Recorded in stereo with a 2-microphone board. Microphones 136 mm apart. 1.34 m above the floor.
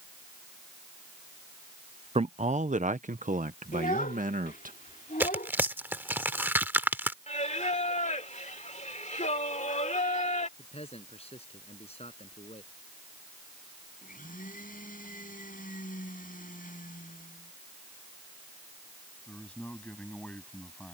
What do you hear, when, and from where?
2.1 s a man speaking: 50° right (ahead or behind); by 4.7 s 80° right
3.7 s a child speaking: 80° left
5.2 s tearing paper: 15° right (ahead or behind)
7.3 s singing: 60° left (ahead or behind)
10.6 s a man speaking: 50° left (ahead or behind)
14.0 s a blender: 85° left
19.3 s a man speaking: 10° left (ahead or behind)